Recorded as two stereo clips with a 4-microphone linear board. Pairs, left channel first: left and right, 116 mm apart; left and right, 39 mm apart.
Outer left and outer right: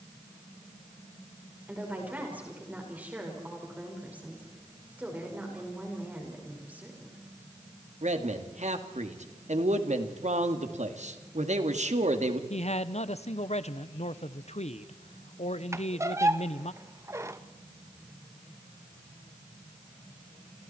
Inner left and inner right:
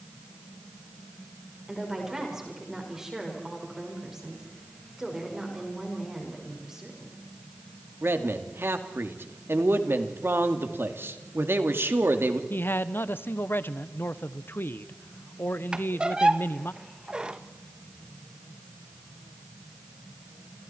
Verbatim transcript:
And though by dress we could not be sure of all the grown persons, still there had not been one man that we were certain. Redmen, half-breeds, and woodmen thronged the place, where they were sure they would... He had not a single regiment north of the Tweed, or indeed within many miles.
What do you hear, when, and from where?
1.7 s a woman speaking: 15° right (ahead or behind), 5 m
8.0 s a man speaking: 80° right, 2 m
12.5 s a man speaking: 65° left (ahead or behind), 1.0 m
15.7 s a squeak: 25° right (ahead or behind), 1.0 m